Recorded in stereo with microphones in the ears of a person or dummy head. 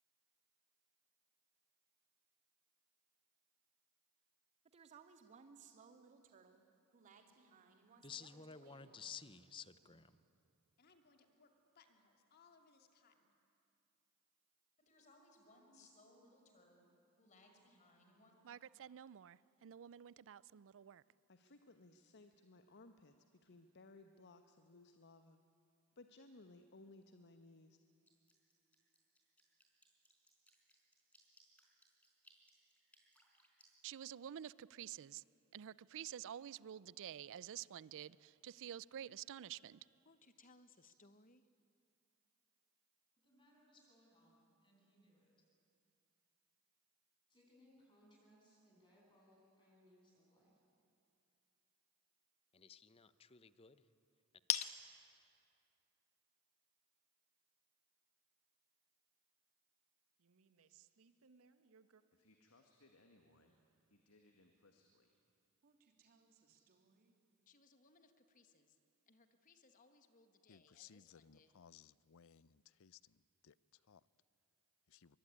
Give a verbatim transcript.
But there is always one slow little turtle who lags behind and wants to... This is what I wanted to see, said Graham. And I'm going to work buttonholes all over this cotton. But there is always one slow little turtle who lags behind and wants... Margaret said no more, and the woman went about some little work. I frequently sank to my armpits between buried blocks of loose lava, but generally only to my knees. She was a woman of caprices, and her caprices always ruled the day, as this one did, to Theo's great astonishment. Won't you tell us a story? The matter was going on, and he knew it. Sickening contrasts and diabolic ironies of life. And is he not truly good? And you mean they sleep in there, your girl? If he trusted anyone, he did it implicitly. Won't you tell us a story? She was a woman of caprices, and her caprices always ruled the day. He perceived that in the pauses of weighing and tasting, Dick talked. If he were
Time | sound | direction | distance
4.7 | a woman speaking | 35° right (ahead or behind) | 1.4 m
8.0 | a man speaking | 30° left (ahead or behind) | 1.1 m
10.8 | a woman speaking | 55° left (ahead or behind) | 3 m
14.8 | a woman speaking | 40° left (ahead or behind) | 6 m
18.4 | a woman speaking | 65° right (ahead or behind) | 0.6 m
21.3 | a woman speaking | 65° left (ahead or behind) | 1.2 m
28.1 | dripping | 10° left (ahead or behind) | 4.5 m
33.8 | a woman speaking | 70° right (ahead or behind) | 0.6 m
40.0 | a woman speaking | 40° left (ahead or behind) | 1.1 m
43.2 | a woman speaking | 30° left (ahead or behind) | 9 m
47.3 | a woman speaking | 25° left (ahead or behind) | 10 m
52.5 | a man speaking | 35° left (ahead or behind) | 0.9 m
54.5 | breaking glass | 40° left (ahead or behind) | 0.9 m
60.2 | a woman speaking | 70° right (ahead or behind) | 1.7 m
62.1 | a man speaking | 75° left (ahead or behind) | 2.0 m
65.6 | a woman speaking | 45° right (ahead or behind) | 3 m
67.5 | a woman speaking | 45° left (ahead or behind) | 1.9 m
70.5 | a man speaking | 70° left (ahead or behind) | 0.5 m